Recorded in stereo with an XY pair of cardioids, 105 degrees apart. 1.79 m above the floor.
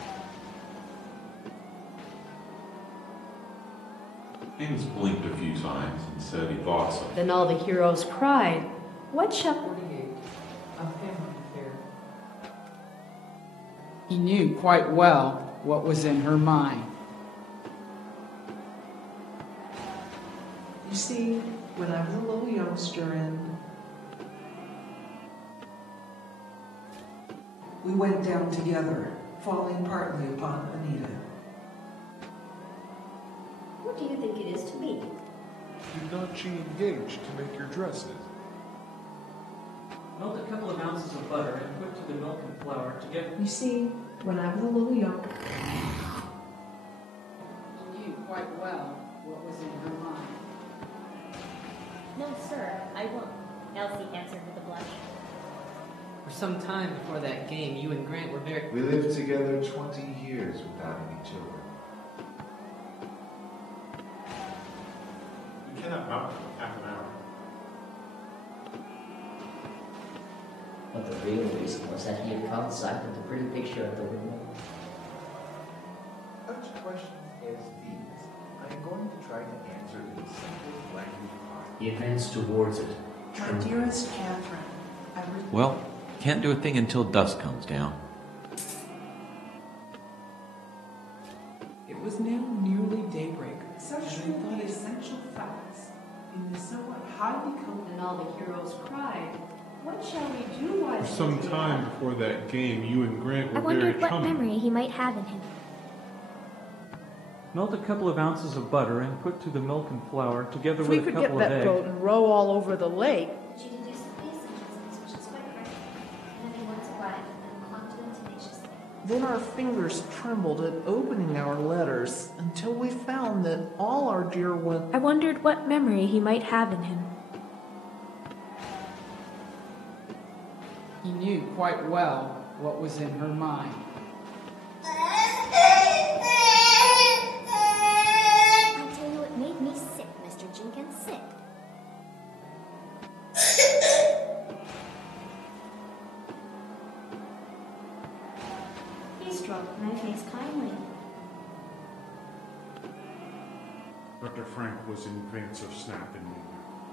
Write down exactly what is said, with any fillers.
Haynes blinked a few times and said he thought so. Then all the heroes cried, "What shall..." forty-eight. A family affair. He knew quite well what was in her mind. You see, when I was a little youngster and we went down together, falling partly upon Anita. What do you think it is to me? Did not she engage to make your dresses? Melt a couple of ounces of butter and put to the milk and flour to get... You see, when I was a little young... He knew quite well what was in her mind. No, sir, I won't, Elsie answered with a blush. For some time before that game, you and Grant were very... We lived together twenty years without any children. You cannot mount for half an hour. But the real reason was that he had caught sight of the pretty picture at the window. Such questions as these, I am going to try to answer in the simplest language possible. He advanced towards it. My dearest Catherine, I would... Well, can't do a thing until dusk comes down. It was now nearly daybreak. Such were the essential facts in the somewhat highly colored... And all the heroes cried, "What shall we do?" For some time before that game, you and Grant were I wondered very what chummy. Memory he might have in him. Melt a couple of ounces of butter and put to the milk and flour together if with a couple of eggs. We could get that boat and row all over the lake. She deduced the essentials, which is quite correct. And then he went to quiet and clung to them tenaciously. Then our fingers trembled at opening our letters until we found that all our dear ones... I wondered what memory he might have in him. He knew quite well what was in her mind. My face kindly. Doctor Frank was in advance of Snap and me.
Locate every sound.
4.6 s a man speaking: 30° left, 2.5 m
7.2 s a woman speaking: 15° left, 0.9 m
9.6 s a woman speaking: 60° left, 4 m
14.1 s a woman speaking: 60° left, 0.6 m
20.9 s a woman speaking: 60° right, 1.7 m
27.8 s a woman speaking: 55° left, 3.5 m
33.8 s a woman speaking: 55° left, 2.5 m
35.9 s a man speaking: 30° right, 1.1 m
40.2 s a man speaking: 40° left, 3 m
43.4 s a woman speaking: 45° left, 2 m
45.2 s a zipper: 40° right, 1.3 m
47.8 s a woman speaking: 50° left, 3.5 m
52.2 s a woman speaking: 50° right, 0.8 m
56.3 s a man speaking: 40° right, 1.1 m
58.7 s a man speaking: 30° left, 1.9 m
65.6 s a man speaking: 65° left, 4 m
70.9 s a man speaking: 60° left, 2.5 m
76.5 s a man speaking: 45° left, 4 m
81.8 s a man speaking: 50° left, 3.5 m
83.4 s a woman speaking: 35° left, 2.5 m
85.5 s a man speaking: 35° right, 0.5 m
88.6 s a camera shutter: 70° left, 2 m
91.9 s a woman speaking: 10° left, 1.6 m
93.8 s a woman speaking: 55° left, 4 m
97.8 s a woman speaking: 25° left, 2.5 m
101.0 s a man speaking: 40° right, 0.8 m
103.5 s a woman speaking: 5° right, 0.5 m
107.5 s a man speaking: 25° right, 0.5 m
110.8 s a woman speaking: 40° left, 0.5 m
113.5 s a woman speaking: 35° left, 3.5 m
119.0 s a woman speaking: 25° right, 0.9 m
124.9 s a woman speaking: 50° left, 0.5 m
131.0 s a woman speaking: 50° right, 1.1 m
134.8 s a baby crying: 60° left, 3 m
138.8 s a woman speaking: 35° right, 0.8 m
143.3 s a baby crying: 50° left, 3.5 m
149.2 s a woman speaking: 40° left, 2.5 m
154.2 s a man speaking: 45° left, 0.9 m